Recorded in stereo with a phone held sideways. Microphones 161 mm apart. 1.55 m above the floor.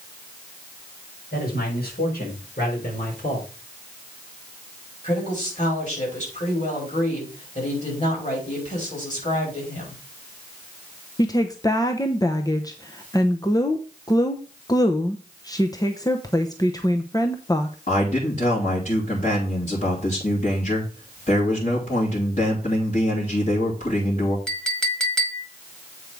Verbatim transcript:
That is my misfortune rather than my fault. Critical scholarship is pretty well agreed that he did not write the epistles ascribed to him. She takes bag and baggage, and glue, glue, glue, she takes her place between friend Fox. I didn't tell my two companions about this new danger. There was no point in dampening the energy they were putting into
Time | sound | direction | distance
1.3 | a man speaking | 80° left | 6 m
5.0 | a woman speaking | 50° left (ahead or behind) | 5.5 m
11.2 | a woman speaking | 25° left (ahead or behind) | 0.7 m
17.9 | a man speaking | 55° left (ahead or behind) | 2.5 m
24.5 | a clink | 5° left (ahead or behind) | 1.4 m